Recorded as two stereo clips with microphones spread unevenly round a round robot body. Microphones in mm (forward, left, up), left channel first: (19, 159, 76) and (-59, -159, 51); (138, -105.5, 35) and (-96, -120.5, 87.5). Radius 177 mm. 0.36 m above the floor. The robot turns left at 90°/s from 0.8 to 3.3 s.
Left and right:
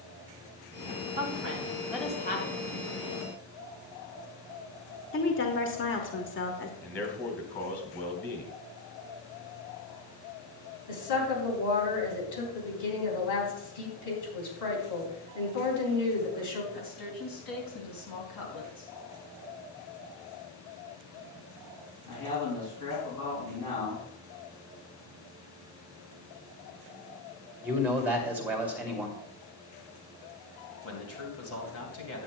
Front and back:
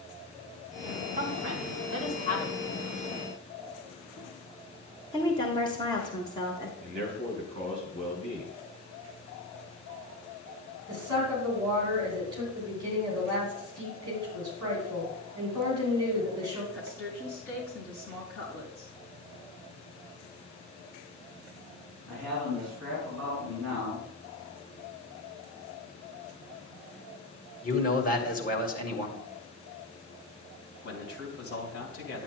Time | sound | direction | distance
1.2 | a woman speaking | 120° right | 2.5 m
5.1 | a woman speaking | 40° left | 1.4 m
6.8 | a man speaking | 135° left | 3 m
10.9 | a woman speaking | 105° left | 3.5 m
16.7 | a woman speaking | 55° left | 4 m
22.1 | a man speaking | 85° left | 4 m
27.6 | a man speaking | 25° right | 2 m
30.8 | a man speaking | 30° left | 3 m